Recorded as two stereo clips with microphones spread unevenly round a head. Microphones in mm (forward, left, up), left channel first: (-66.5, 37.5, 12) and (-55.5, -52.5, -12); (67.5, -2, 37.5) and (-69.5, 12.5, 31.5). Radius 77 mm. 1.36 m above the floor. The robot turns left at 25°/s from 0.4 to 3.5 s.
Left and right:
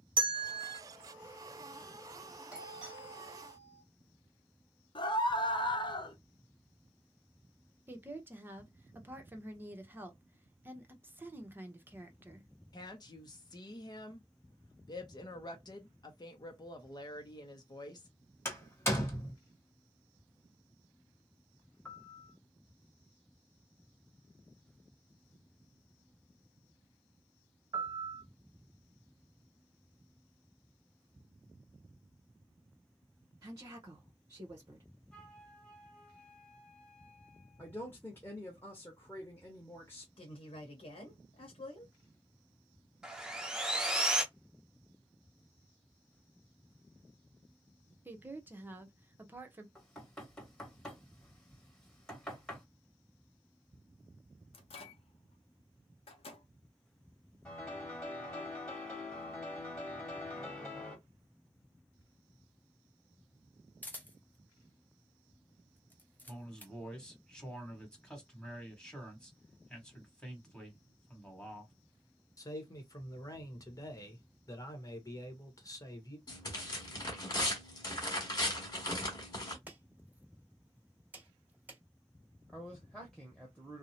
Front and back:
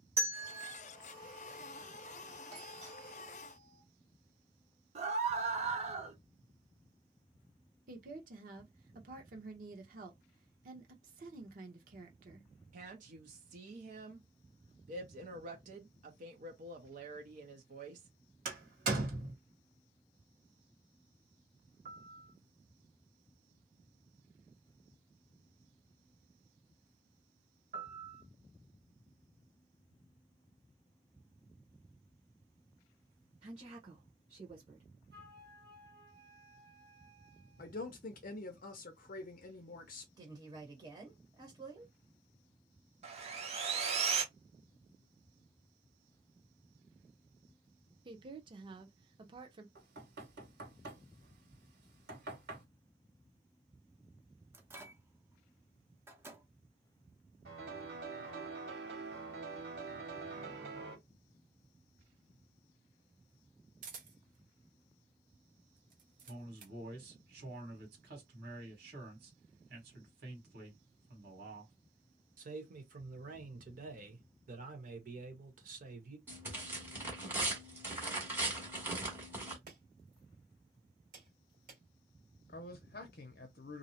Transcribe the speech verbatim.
He appeared to have, apart from her need of help, an upsetting kind of character. Can't you see him? Bibbs interrupted, a faint ripple of hilarity in his voice. Panchaco, she whispered. I don't think any of us are craving any more exp- Didn't he write again? Asked William. He appeared to have, apart from... Mona's voice, shorn of its customary assurance, answered faintly from the loft. Save me from the rain today, that I may be able to save you. I was hacking at the root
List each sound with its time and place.
0.2 s a bell: 110° right, 1.8 m; by 0.8 s 120° right, 1.8 m
2.5 s a doorbell: 150° right, 1.7 m; by 3.8 s 175° right, 1.7 m
5.0 s a scream: 130° left, 0.8 m
7.9 s a woman speaking: 155° right, 0.9 m
12.7 s a woman speaking: 140° left, 0.6 m
18.4 s a door slam: 160° left, 1.4 m
21.9 s a piano: 175° right, 0.5 m
27.7 s a piano: 140° right, 1.9 m
33.4 s a woman speaking: 135° right, 0.8 m
35.1 s a flute: 165° left, 0.9 m
37.6 s a woman speaking: 15° left, 0.5 m
40.2 s a woman speaking: 115° left, 0.9 m
43.0 s sawing: 155° right, 0.8 m
48.0 s a woman speaking: 140° right, 0.7 m
49.8 s knocking: straight behind, 1.5 m
54.5 s a microwave: 100° left, 0.7 m
57.5 s a piano: 170° left, 1.7 m
63.8 s a camera shutter: 150° left, 0.9 m
66.3 s a man speaking: 175° left, 1.6 m
72.4 s a man speaking: 150° left, 1.1 m
76.3 s tearing paper: 100° left, 1.3 m
79.7 s chopping: 160° right, 1.6 m
82.5 s a man speaking: 10° left, 0.6 m